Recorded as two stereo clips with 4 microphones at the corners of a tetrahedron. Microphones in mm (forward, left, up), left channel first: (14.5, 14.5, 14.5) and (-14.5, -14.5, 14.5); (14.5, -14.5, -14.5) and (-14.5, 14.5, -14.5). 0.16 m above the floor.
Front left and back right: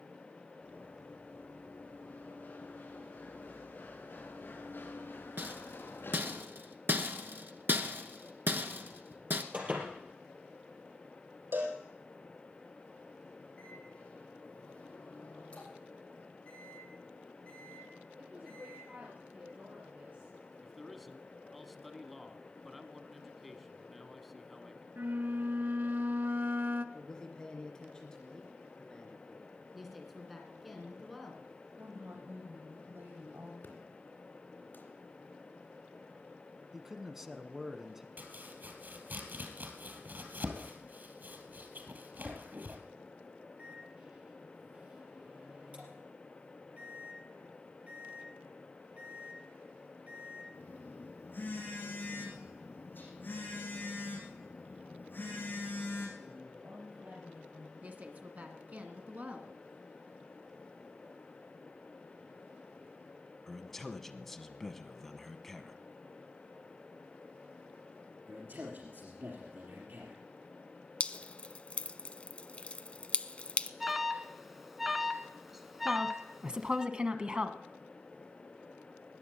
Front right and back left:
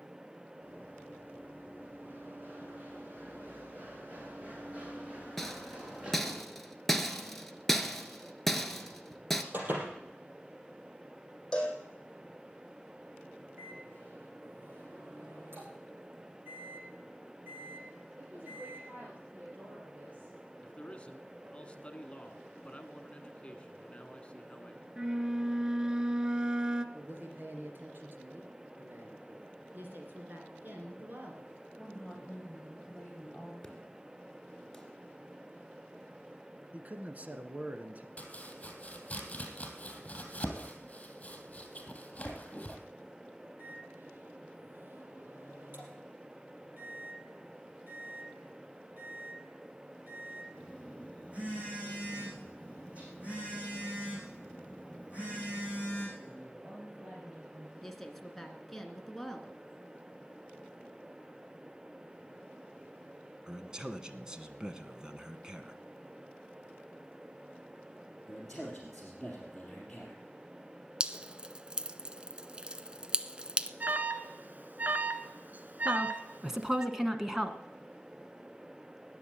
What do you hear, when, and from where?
0.6 s running footsteps: 95° left, 7.5 m; by 6.4 s 65° left, 4 m
5.4 s a rattle: 130° right, 1.2 m
9.5 s a door slam: 170° left, 4 m
11.5 s a cowbell: 125° right, 4 m
13.6 s a microwave: 100° left, 6.5 m
18.2 s a woman speaking: 175° right, 4.5 m
20.6 s a man speaking: 45° right, 1.2 m
25.0 s a flute: 155° right, 0.7 m
26.9 s a man speaking: 110° left, 3 m
29.7 s a woman speaking: 135° left, 2.5 m
31.8 s a woman speaking: 125° right, 7 m
33.6 s an explosion: 45° left, 2.5 m
36.7 s a man speaking: 145° left, 1.3 m
38.2 s chopping: 105° right, 2.5 m
43.6 s a microwave: 165° left, 4 m
50.5 s a phone buzzing: 80° left, 6.5 m
56.2 s a man speaking: 150° right, 5 m
57.8 s a woman speaking: 130° right, 1.9 m
63.5 s a man speaking: 110° left, 1.0 m
68.3 s a man speaking: 135° right, 3.5 m
71.0 s dripping: 80° left, 0.6 m
73.8 s an alarm: 140° left, 1.0 m
75.8 s a woman speaking: 160° right, 1.1 m